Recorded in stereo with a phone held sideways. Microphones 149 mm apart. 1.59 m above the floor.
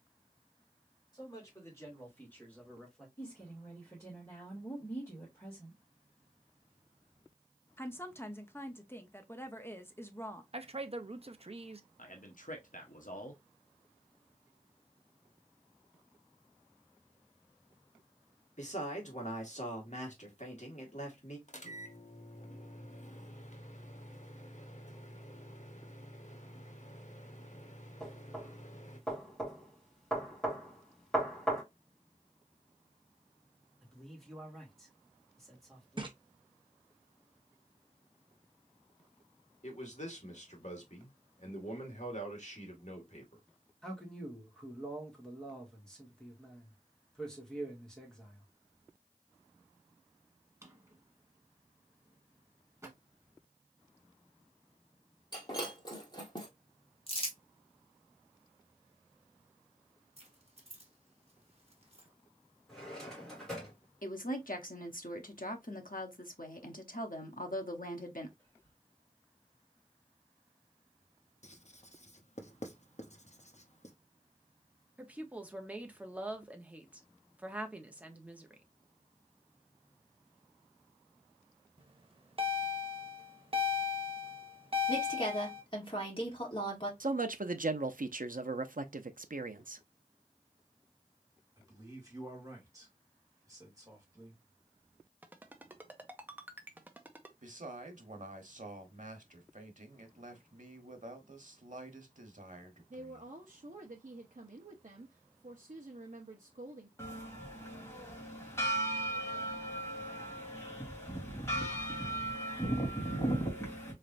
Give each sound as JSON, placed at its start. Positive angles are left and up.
{"t": 1.1, "sound": "a man speaking", "side_deg": 25, "distance_m": 3.0}
{"t": 3.2, "sound": "a woman speaking", "side_deg": 20, "distance_m": 2.0}
{"t": 7.8, "sound": "a woman speaking", "side_deg": 15, "distance_m": 0.8}
{"t": 10.5, "sound": "a man speaking", "side_deg": -45, "distance_m": 0.6}
{"t": 12.0, "sound": "a man speaking", "side_deg": 70, "distance_m": 0.8}
{"t": 18.6, "sound": "a man speaking", "side_deg": 55, "distance_m": 1.6}
{"t": 21.5, "sound": "a microwave", "side_deg": 55, "distance_m": 0.8}
{"t": 28.0, "sound": "knocking", "side_deg": 5, "distance_m": 2.0}
{"t": 33.8, "sound": "a man speaking", "side_deg": 0, "distance_m": 2.5}
{"t": 36.0, "sound": "a splash", "side_deg": -35, "distance_m": 0.9}
{"t": 39.6, "sound": "a man speaking", "side_deg": 55, "distance_m": 1.7}
{"t": 43.8, "sound": "a man speaking", "side_deg": 5, "distance_m": 2.0}
{"t": 50.6, "sound": "a drawer", "side_deg": -20, "distance_m": 1.0}
{"t": 55.3, "sound": "breaking glass", "side_deg": 30, "distance_m": 1.9}
{"t": 57.1, "sound": "crumpling", "side_deg": 40, "distance_m": 1.5}
{"t": 60.2, "sound": "keys jangling", "side_deg": -45, "distance_m": 1.2}
{"t": 62.7, "sound": "a drawer", "side_deg": 5, "distance_m": 3.0}
{"t": 64.0, "sound": "a woman speaking", "side_deg": 80, "distance_m": 0.7}
{"t": 68.4, "sound": "whispering", "side_deg": 20, "distance_m": 2.5}
{"t": 71.4, "sound": "writing", "side_deg": 55, "distance_m": 0.6}
{"t": 75.0, "sound": "a woman speaking", "side_deg": -10, "distance_m": 0.9}
{"t": 81.8, "sound": "a bell", "side_deg": -40, "distance_m": 0.8}
{"t": 84.9, "sound": "a woman speaking", "side_deg": 35, "distance_m": 1.9}
{"t": 87.0, "sound": "a man speaking", "side_deg": -75, "distance_m": 0.6}
{"t": 91.6, "sound": "a man speaking", "side_deg": -25, "distance_m": 2.5}
{"t": 95.2, "sound": "a ringtone", "side_deg": -15, "distance_m": 0.6}
{"t": 97.4, "sound": "a man speaking", "side_deg": -65, "distance_m": 1.0}
{"t": 102.9, "sound": "a woman speaking", "side_deg": -65, "distance_m": 0.7}
{"t": 107.0, "sound": "a bell", "side_deg": 20, "distance_m": 2.5}